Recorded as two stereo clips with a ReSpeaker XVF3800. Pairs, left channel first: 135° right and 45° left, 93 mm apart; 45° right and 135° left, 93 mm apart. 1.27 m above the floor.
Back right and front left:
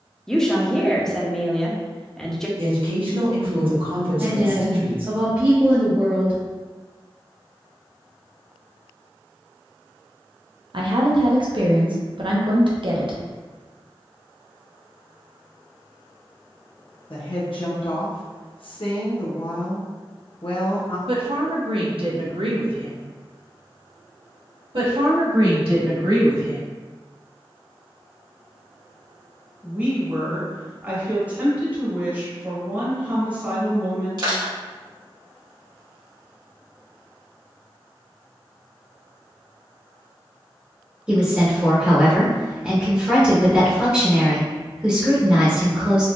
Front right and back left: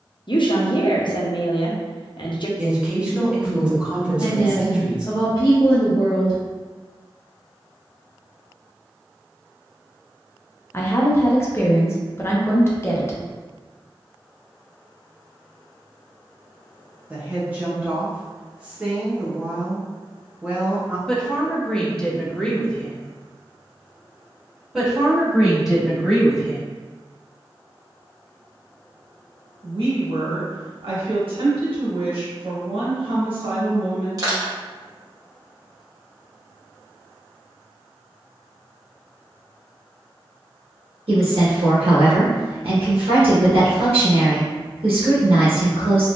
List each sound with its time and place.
0.3 s a woman speaking: 50° right, 0.8 m
2.6 s a woman speaking: 55° left, 1.3 m
4.2 s a woman speaking: 10° right, 0.7 m
10.7 s a woman speaking: 15° left, 0.7 m
17.1 s a woman speaking: 150° right, 0.8 m
21.1 s a woman speaking: 35° left, 0.9 m
24.7 s a woman speaking: 50° left, 1.9 m
29.6 s a woman speaking: 120° left, 1.6 m
34.2 s crushing: 85° left, 1.5 m
41.1 s a woman speaking: 125° left, 1.4 m